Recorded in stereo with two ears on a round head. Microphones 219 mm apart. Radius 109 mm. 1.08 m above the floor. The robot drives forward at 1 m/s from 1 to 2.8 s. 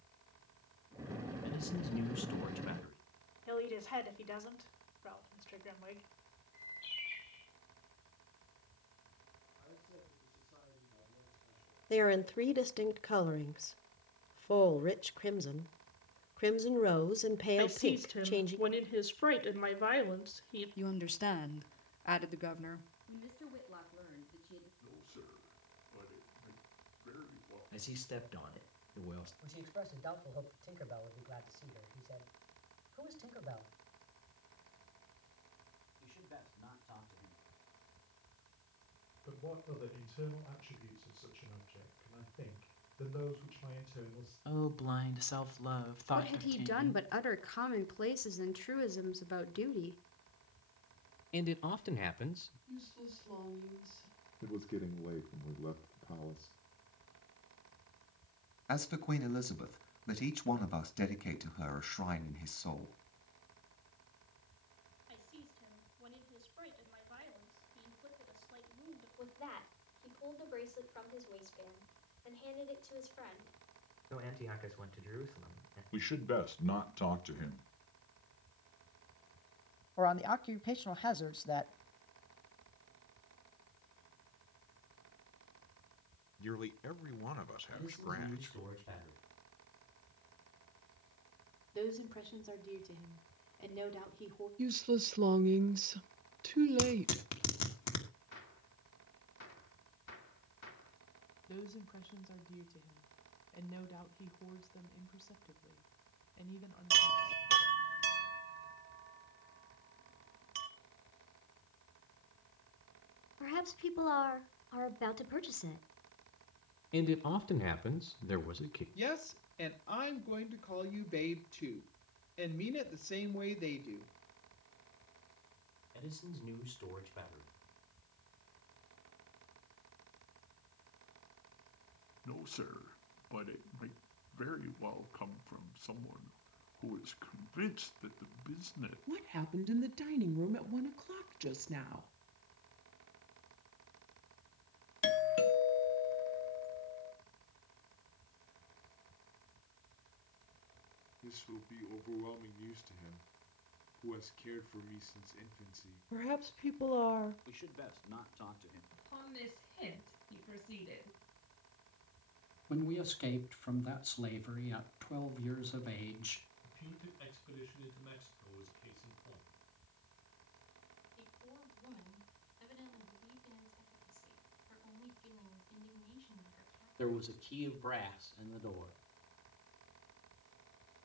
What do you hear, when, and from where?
1.4 s a man speaking: 55° left (ahead or behind), 2.0 m; by 3.0 s 70° left (ahead or behind), 1.7 m
3.5 s a woman speaking: 80° left, 3 m
6.5 s a bird: 55° left (ahead or behind), 7 m
9.6 s a man speaking: 85° left, 9.5 m
11.9 s a woman speaking: 30° left (ahead or behind), 0.7 m
17.6 s a woman speaking: 40° left (ahead or behind), 0.9 m
20.8 s a woman speaking: 30° left (ahead or behind), 0.9 m
23.1 s a woman speaking: 55° left (ahead or behind), 2 m
24.8 s a man speaking: 85° left, 10 m
27.7 s a man speaking: 60° left (ahead or behind), 1.7 m
29.4 s a man speaking: 15° right (ahead or behind), 4 m
36.0 s a man speaking: 85° left, 9.5 m
39.2 s a man speaking: 75° left (ahead or behind), 5.5 m
44.5 s a woman speaking: 60° left (ahead or behind), 1.4 m
46.1 s a woman speaking: 55° left (ahead or behind), 1.0 m
51.3 s a man speaking: 35° left (ahead or behind), 0.7 m
52.7 s a woman speaking: 5° left (ahead or behind), 5.5 m
54.4 s a man speaking: 25° left (ahead or behind), 1.2 m
58.7 s a man speaking: 40° left (ahead or behind), 1.6 m
65.1 s a woman speaking: 25° right (ahead or behind), 4 m
69.2 s a woman speaking: 65° left (ahead or behind), 5.5 m
74.1 s a man speaking: 5° left (ahead or behind), 3 m
75.9 s a man speaking: 50° left (ahead or behind), 1.4 m
80.0 s a man speaking: 20° left (ahead or behind), 0.7 m
86.4 s a man speaking: 50° left (ahead or behind), 0.7 m
87.7 s a man speaking: 90° left, 6.5 m
91.7 s a woman speaking: 20° left (ahead or behind), 4 m
94.6 s a woman speaking: 35° right (ahead or behind), 0.5 m
96.8 s tearing paper: 80° left, 1.8 m
98.3 s a gunshot: 75° left (ahead or behind), 3 m
101.5 s a woman speaking: 15° left (ahead or behind), 2.0 m
106.9 s a chime: 45° right (ahead or behind), 3 m
113.4 s a woman speaking: 55° left (ahead or behind), 1.1 m
116.9 s a man speaking: 50° left (ahead or behind), 0.8 m
119.0 s a woman speaking: 30° left (ahead or behind), 1.8 m
125.9 s a man speaking: 85° left, 4.5 m
132.2 s a man speaking: 70° left (ahead or behind), 1.1 m
139.1 s a woman speaking: 45° right (ahead or behind), 2 m
145.0 s a doorbell: 55° left (ahead or behind), 1.0 m
151.2 s a man speaking: 35° left (ahead or behind), 1.8 m
156.1 s a woman speaking: 30° left (ahead or behind), 0.6 m
157.5 s a man speaking: 80° left, 2.0 m
158.9 s a woman speaking: 40° left (ahead or behind), 9 m
162.7 s a man speaking: 50° left (ahead or behind), 3 m
166.6 s a man speaking: 60° left (ahead or behind), 9 m
171.2 s a woman speaking: 70° left (ahead or behind), 7 m
177.0 s a man speaking: 25° left (ahead or behind), 3.5 m